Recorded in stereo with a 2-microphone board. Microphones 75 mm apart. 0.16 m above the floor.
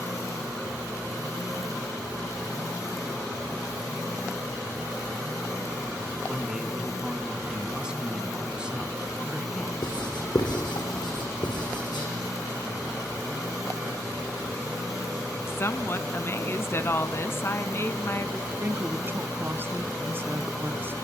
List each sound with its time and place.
6.3 s a man speaking: 10° right (ahead or behind), 1.9 m
9.8 s writing: 80° left, 6 m
15.5 s a woman speaking: 35° left (ahead or behind), 1.3 m
18.5 s a woman speaking: 30° right (ahead or behind), 1.2 m